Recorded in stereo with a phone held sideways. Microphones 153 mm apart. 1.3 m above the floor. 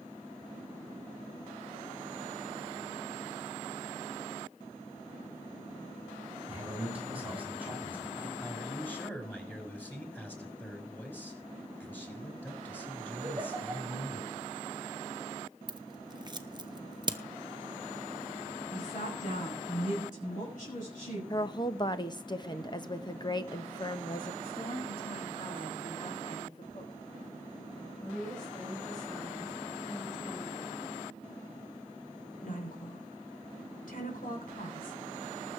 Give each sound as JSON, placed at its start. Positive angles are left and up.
{"t": 6.5, "sound": "a man speaking", "side_deg": -10, "distance_m": 8.5}
{"t": 8.4, "sound": "a man speaking", "side_deg": 10, "distance_m": 5.0}
{"t": 13.2, "sound": "a giggle", "side_deg": -10, "distance_m": 9.5}
{"t": 15.7, "sound": "scissors", "side_deg": -30, "distance_m": 1.0}
{"t": 18.7, "sound": "a woman speaking", "side_deg": 70, "distance_m": 5.5}
{"t": 21.3, "sound": "a woman speaking", "side_deg": 30, "distance_m": 1.1}
{"t": 24.4, "sound": "a woman speaking", "side_deg": 45, "distance_m": 2.5}
{"t": 28.0, "sound": "a woman speaking", "side_deg": 5, "distance_m": 9.0}
{"t": 32.4, "sound": "a woman speaking", "side_deg": 75, "distance_m": 4.5}